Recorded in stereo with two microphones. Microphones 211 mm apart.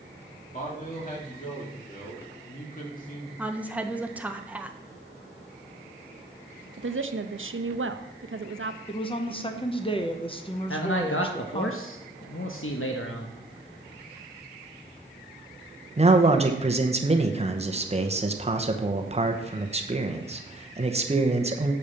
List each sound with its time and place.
0.5 s a man speaking: 40° left (ahead or behind), 2.5 m
3.4 s a woman speaking: 5° right (ahead or behind), 0.7 m
6.8 s a woman speaking: 75° right (ahead or behind), 0.7 m
8.9 s a woman speaking: 25° left (ahead or behind), 0.8 m
10.7 s a man speaking: 80° left, 0.8 m
16.0 s a man speaking: 30° right (ahead or behind), 0.9 m